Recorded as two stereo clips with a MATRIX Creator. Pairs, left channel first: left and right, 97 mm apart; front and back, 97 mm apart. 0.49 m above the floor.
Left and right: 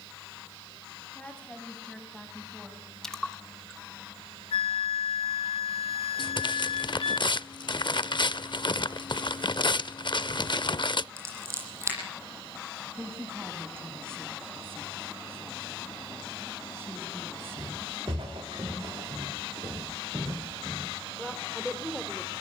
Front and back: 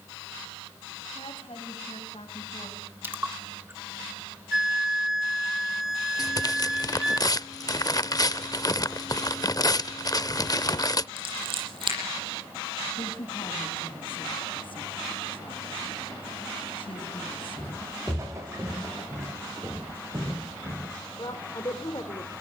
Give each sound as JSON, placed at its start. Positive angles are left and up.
{"t": 1.1, "sound": "a woman speaking", "azimuth_deg": 15, "distance_m": 3.0}
{"t": 3.0, "sound": "a splash", "azimuth_deg": 165, "distance_m": 1.3}
{"t": 4.5, "sound": "a flute", "azimuth_deg": 95, "distance_m": 0.7}
{"t": 6.2, "sound": "tearing paper", "azimuth_deg": 50, "distance_m": 0.5}
{"t": 11.2, "sound": "scissors", "azimuth_deg": -150, "distance_m": 9.0}
{"t": 13.0, "sound": "a woman speaking", "azimuth_deg": -25, "distance_m": 4.5}
{"t": 17.6, "sound": "footsteps", "azimuth_deg": -120, "distance_m": 9.0}
{"t": 21.2, "sound": "a woman speaking", "azimuth_deg": -10, "distance_m": 1.9}